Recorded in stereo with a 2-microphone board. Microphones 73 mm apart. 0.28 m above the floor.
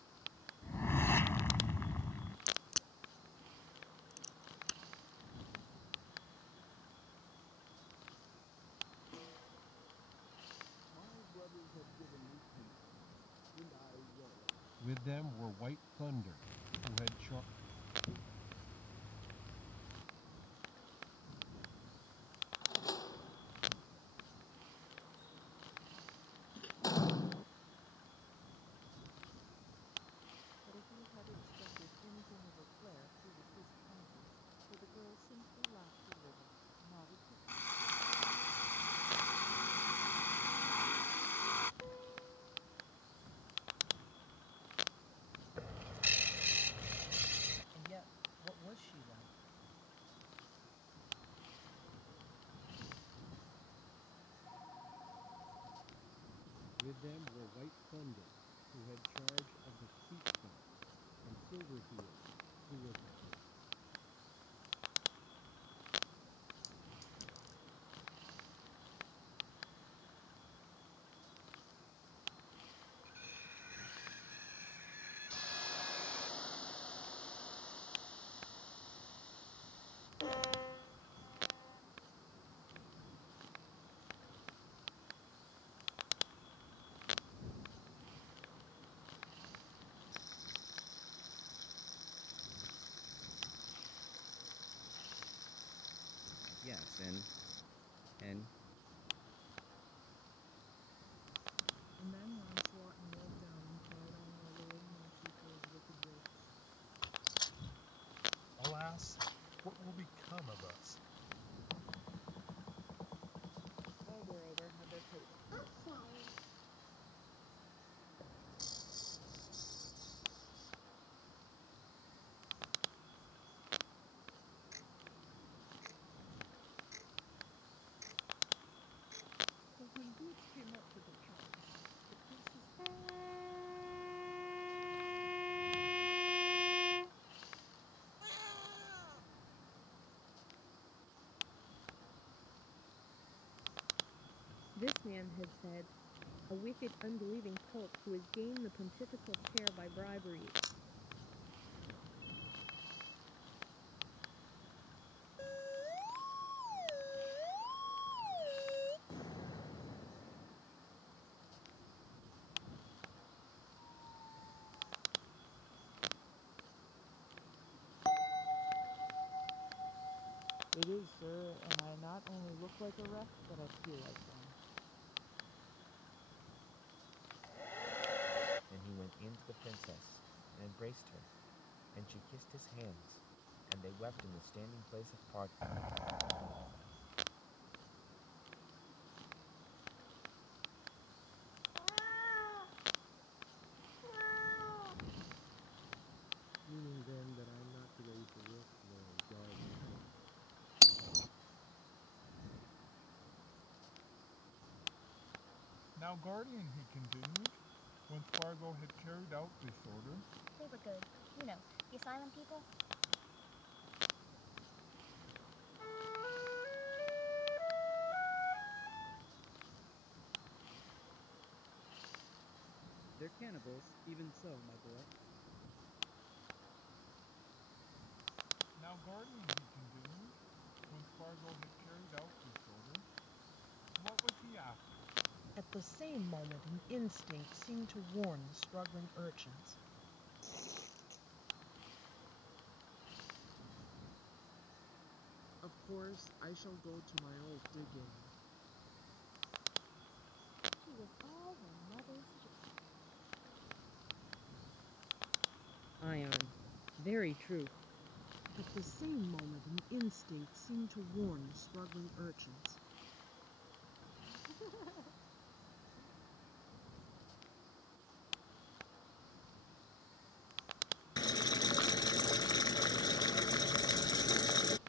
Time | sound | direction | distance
0.6 | a whoosh | 35° left (ahead or behind) | ?
2.5 | a crack | 10° left (ahead or behind) | ?
9.1 | a snare drum | 50° left (ahead or behind) | ?
10.9 | a man speaking | 85° left | ?
14.8 | a man speaking | 15° right (ahead or behind) | ?
16.4 | a thud | 25° left (ahead or behind) | ?
22.6 | a door slam | 55° left (ahead or behind) | ?
26.6 | a microwave | 20° left (ahead or behind) | ?
30.7 | a woman speaking | 35° left (ahead or behind) | ?
37.5 | sawing | 30° left (ahead or behind) | ?
41.8 | a guitar | 35° left (ahead or behind) | ?
45.6 | a bird | 25° right (ahead or behind) | ?
47.7 | a man speaking | centre (ahead or behind) | ?
54.3 | a phone ringing | 35° left (ahead or behind) | ?
56.8 | a man speaking | 20° right (ahead or behind) | ?
62.0 | a dropped coin | 85° left | ?
66.6 | a clink | 45° left (ahead or behind) | ?
73.0 | cutlery clinking | 30° right (ahead or behind) | ?
75.3 | a hiss | 15° left (ahead or behind) | ?
80.2 | a violin | 65° left (ahead or behind) | ?
90.1 | frying | 50° left (ahead or behind) | ?
96.6 | a man speaking | 10° right (ahead or behind) | ?
102.0 | a woman speaking | 35° right (ahead or behind) | ?
107.0 | footsteps | 75° left (ahead or behind) | ?
108.6 | a man speaking | 5° right (ahead or behind) | ?
111.7 | knocking | 70° left (ahead or behind) | ?
114.1 | a woman speaking | 10° left (ahead or behind) | ?
115.5 | a child speaking | 60° left (ahead or behind) | ?
118.2 | a bird | 70° left (ahead or behind) | ?
124.7 | ticking | 40° right (ahead or behind) | ?
129.8 | a woman speaking | 10° left (ahead or behind) | ?
132.8 | a trumpet | 15° right (ahead or behind) | ?
138.2 | a baby crying | 55° right (ahead or behind) | ?
144.8 | a woman speaking | 25° left (ahead or behind) | ?
150.6 | a camera shutter | 65° right (ahead or behind) | ?
152.2 | a ringtone | 50° left (ahead or behind) | ?
155.4 | a siren | 35° left (ahead or behind) | ?
159.1 | an explosion | 65° left (ahead or behind) | ?
163.8 | a squeak | 55° left (ahead or behind) | ?
168.1 | a bell | 65° left (ahead or behind) | ?
170.7 | a woman speaking | 40° left (ahead or behind) | ?
177.3 | a hair dryer | 30° left (ahead or behind) | ?
178.7 | a man speaking | 20° left (ahead or behind) | ?
185.6 | an explosion | 45° right (ahead or behind) | ?
191.8 | a cat meowing | 60° left (ahead or behind) | ?
196.7 | a man speaking | 70° left (ahead or behind) | ?
200.8 | breaking glass | 55° right (ahead or behind) | ?
206.0 | a man speaking | 35° right (ahead or behind) | ?
210.6 | a woman speaking | 10° left (ahead or behind) | ?
215.8 | a flute | 45° left (ahead or behind) | ?
223.2 | a man speaking | 35° left (ahead or behind) | ?
228.8 | a man speaking | 35° left (ahead or behind) | ?
235.6 | a woman speaking | 10° right (ahead or behind) | ?
240.4 | tearing paper | 40° left (ahead or behind) | ?
245.6 | a woman speaking | 65° left (ahead or behind) | ?
250.8 | a woman speaking | 25° left (ahead or behind) | ?
256.0 | a man speaking | 10° left (ahead or behind) | ?
258.6 | a woman speaking | 50° right (ahead or behind) | ?
264.2 | laughter | 70° left (ahead or behind) | ?
271.2 | boiling | 70° left (ahead or behind) | ?